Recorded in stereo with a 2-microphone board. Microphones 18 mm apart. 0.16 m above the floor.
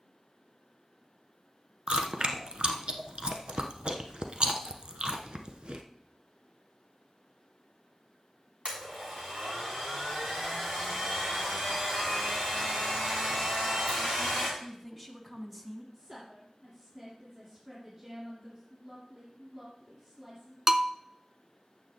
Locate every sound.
1.9 s chewing: 55° right (ahead or behind), 0.9 m
8.7 s a blender: 70° right (ahead or behind), 6 m
14.6 s a woman speaking: centre (ahead or behind), 1.4 m
15.9 s a woman speaking: 20° right (ahead or behind), 2.5 m
20.7 s a bell: 20° right (ahead or behind), 0.5 m